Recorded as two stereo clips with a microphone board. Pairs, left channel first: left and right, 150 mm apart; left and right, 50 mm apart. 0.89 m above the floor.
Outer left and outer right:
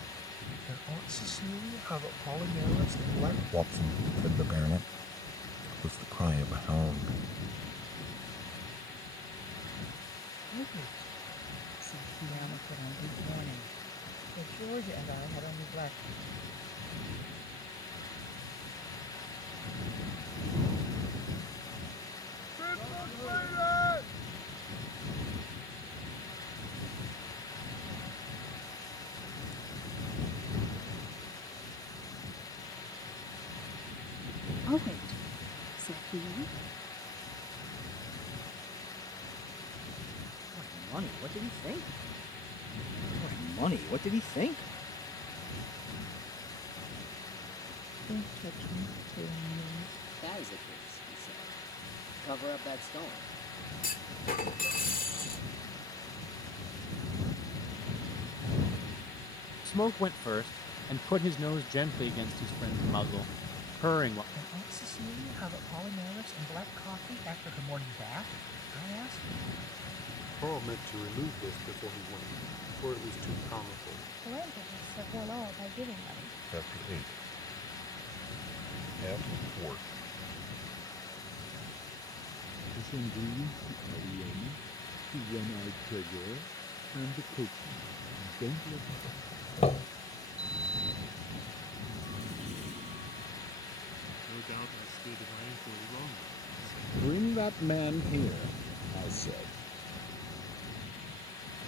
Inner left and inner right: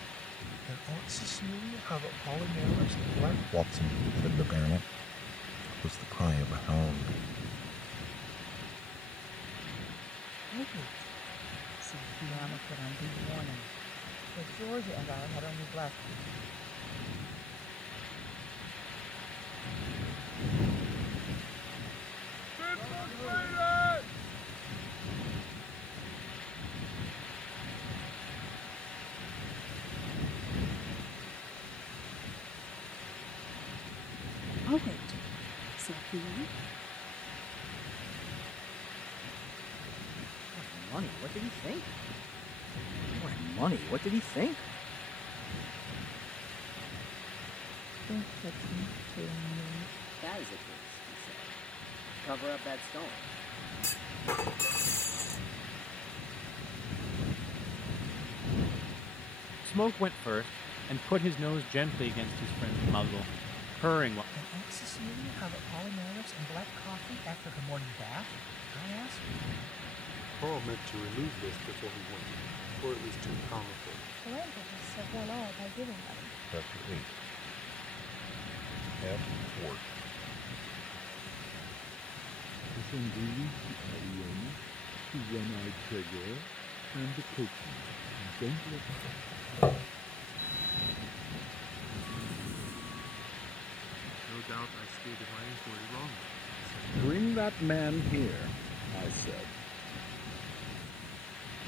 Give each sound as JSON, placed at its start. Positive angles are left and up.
{"t": 0.7, "sound": "a man speaking", "side_deg": 10}
{"t": 3.5, "sound": "a man speaking", "side_deg": -15}
{"t": 10.5, "sound": "a woman speaking", "side_deg": 80}
{"t": 12.3, "sound": "a woman speaking", "side_deg": 85}
{"t": 22.6, "sound": "a shout", "side_deg": 20}
{"t": 34.7, "sound": "a woman speaking", "side_deg": 10}
{"t": 40.5, "sound": "a man speaking", "side_deg": -15}
{"t": 43.2, "sound": "a man speaking", "side_deg": 50}
{"t": 48.1, "sound": "a woman speaking", "side_deg": 60}
{"t": 50.2, "sound": "a man speaking", "side_deg": 40}
{"t": 53.8, "sound": "a clunk", "side_deg": 65}
{"t": 59.6, "sound": "a man speaking", "side_deg": 25}
{"t": 64.3, "sound": "a man speaking", "side_deg": -5}
{"t": 70.4, "sound": "a man speaking", "side_deg": 15}
{"t": 74.2, "sound": "a woman speaking", "side_deg": -10}
{"t": 76.5, "sound": "a man speaking", "side_deg": 5}
{"t": 82.8, "sound": "a man speaking", "side_deg": 25}
{"t": 88.9, "sound": "a doorbell", "side_deg": 45}
{"t": 90.4, "sound": "a sliding door", "side_deg": -45}
{"t": 94.3, "sound": "a man speaking", "side_deg": 50}
{"t": 97.0, "sound": "a man speaking", "side_deg": 40}